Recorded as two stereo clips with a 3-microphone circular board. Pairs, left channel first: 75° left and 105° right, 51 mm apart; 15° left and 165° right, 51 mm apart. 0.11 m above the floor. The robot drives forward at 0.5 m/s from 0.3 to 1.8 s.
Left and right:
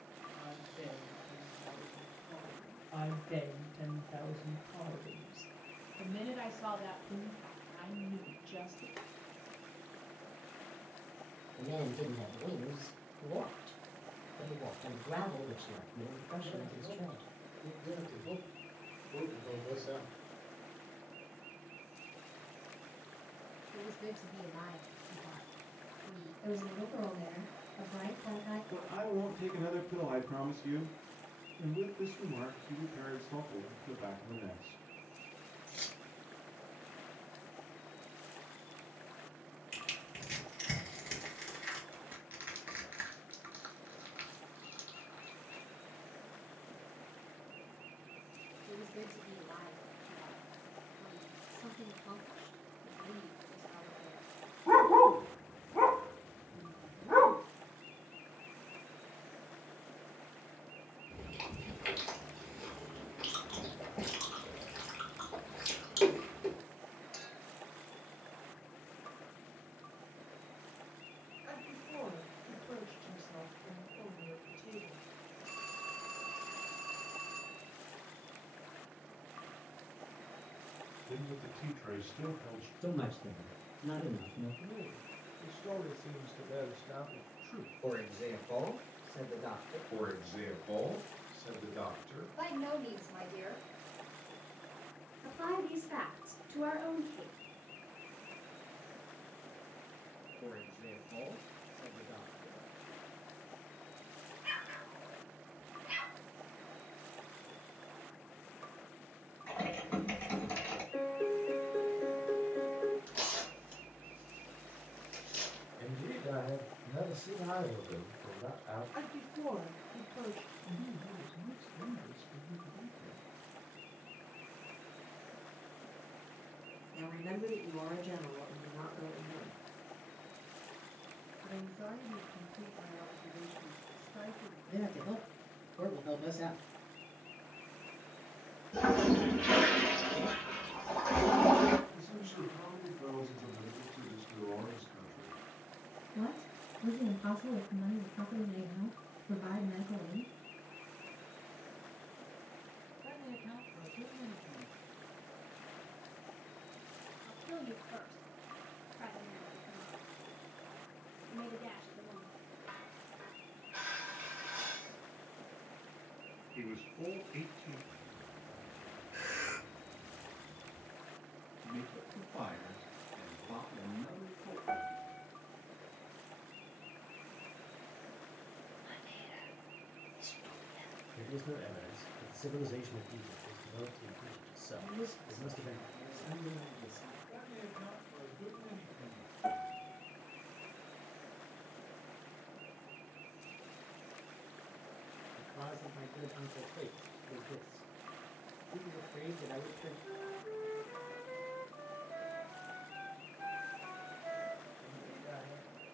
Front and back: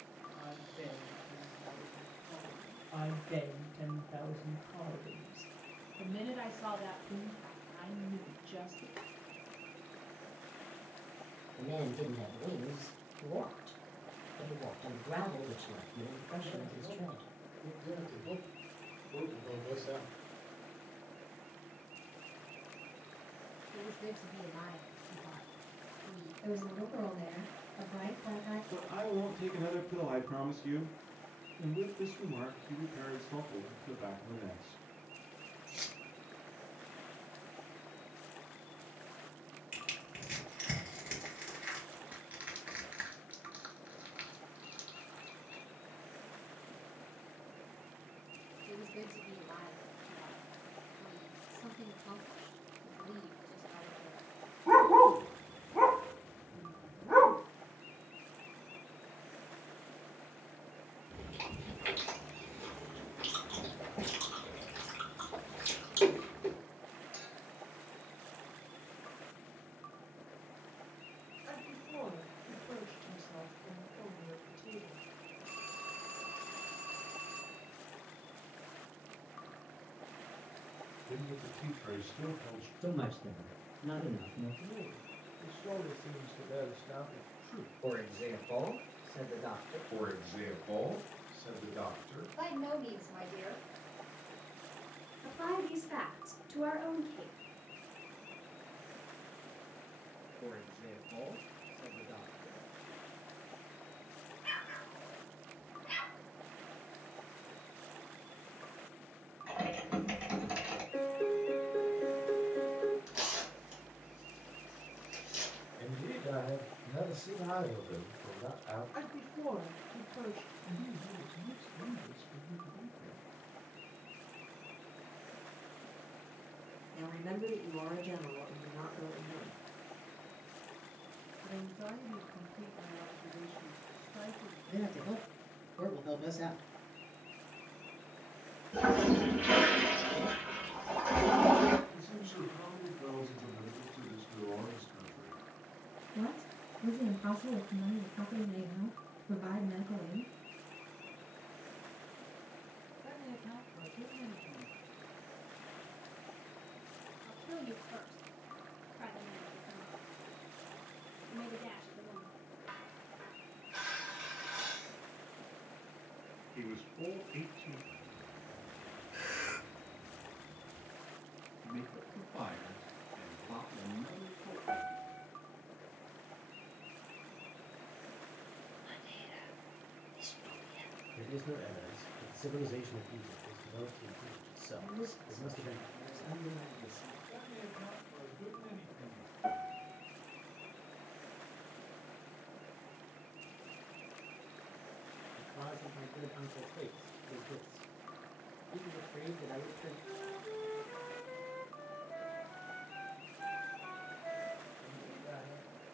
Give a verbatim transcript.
I've gained ten thousand calories. The minute I saw that impact, I knew just it. The men didn't have wings, he walked. But he walked on gravel which left no impression of his tread. It was good to be alive, he thought. There was a little girl there, a bright black-eyed girl. But I won't take another pill, I promise you. And with this remark, he would carry himself over to the back of the nest. It was good to be alive, he thought. Something accomplished. Relieved just out of there. With the tea tray still held so much then, not enough milk wool. The story seems to bear the stamp of truth. For example, said the doctor. For example, said the doctor. By no means, my dear. Apply these facts to our own case. For example, said the doctor. Indeed, I have never seen either of them from that out. As before, he perched, knew he was most dangerous for you to be here. Now remember that you are a general and do not go inert. But anxiety to complete my observations stifled. They have to help. Or will help us out. It seems, sir, how many thousands of medical students there are in this country? What? Was it impossible if the money were properly laid out to provide medical aid? That may account for a good many things. I'll kill you first, cried the man with the snarl. He made a dash at the woman. He was full eighteen. Make up the fires and buy another culprit. There is no evidence that the civilization of Egypt was developed in Egypt itself. It must have been. There is undeniable sympathy. That may account for a good many things. The cause of my good uncle's haste was this. He was afraid that I would turn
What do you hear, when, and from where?
0.4 s a woman speaking: 115° left, 1.1 m; by 2.8 s 155° left, 1.5 m
2.9 s a woman speaking: 160° left, 2.0 m
6.0 s a woman speaking: 155° left, 1.6 m
9.0 s boiling: 155° left, 0.5 m
11.6 s a woman speaking: 125° left, 2.0 m
16.4 s a man speaking: 155° right, 1.5 m
17.8 s a man speaking: 105° right, 1.6 m
23.7 s a woman speaking: 15° right, 1.3 m
26.4 s a woman speaking: 170° right, 1.7 m
28.7 s a man speaking: 100° right, 1.5 m
35.7 s keys jangling: 130° left, 1.1 m
39.7 s crushing: 145° left, 1.8 m
41.9 s crushing: 125° right, 0.6 m
48.7 s a woman speaking: 140° left, 1.6 m
54.7 s a dog barking: 130° left, 1.6 m
61.1 s chewing: 175° left, 1.2 m
67.1 s a clink: 155° left, 1.0 m
71.5 s a woman speaking: 105° right, 1.4 m
75.4 s a phone ringing: 170° left, 1.4 m
81.1 s a man speaking: 90° right, 1.4 m
82.8 s a man speaking: 125° left, 1.2 m
84.6 s a man speaking: 30° right, 1.3 m
87.8 s a man speaking: 155° right, 1.8 m
89.9 s a man speaking: 170° right, 1.6 m
92.4 s a woman speaking: 150° left, 1.7 m
95.2 s a woman speaking: 85° right, 1.3 m
100.4 s a man speaking: 125° left, 1.5 m
104.4 s an explosion: 45° right, 0.7 m
109.5 s typing on a keyboard: 135° left, 1.1 m
110.9 s a piano: 155° left, 1.8 m
113.1 s tearing paper: 135° left, 1.9 m
115.8 s a man speaking: 70° right, 1.2 m
118.9 s a woman speaking: 115° left, 1.3 m
120.6 s a woman speaking: 45° right, 1.2 m
126.9 s a woman speaking: 170° left, 1.4 m
131.4 s a woman speaking: 145° left, 1.2 m
134.7 s a man speaking: 115° left, 1.2 m
138.7 s a toilet flushing: 140° left, 1.1 m
141.9 s a man speaking: 155° left, 1.8 m
146.2 s a woman speaking: 125° left, 1.2 m
153.0 s a man speaking: 25° right, 1.6 m
157.2 s a woman speaking: 140° left, 2.0 m
162.7 s dishes clattering: 95° right, 1.1 m
166.6 s a man speaking: 130° right, 1.8 m
167.9 s breathing: 130° right, 1.5 m
171.6 s a man speaking: 135° left, 1.4 m
174.7 s a piano: 170° left, 0.6 m
178.8 s whispering: 135° left, 1.9 m
181.2 s a man speaking: 5° left, 1.2 m
184.8 s a man speaking: 110° right, 2.0 m
187.3 s a man speaking: 125° right, 2.0 m
189.4 s a piano: 145° left, 1.3 m
195.4 s a man speaking: 25° left, 1.1 m
200.0 s a flute: 85° right, 0.5 m
204.8 s a man speaking: 175° left, 1.5 m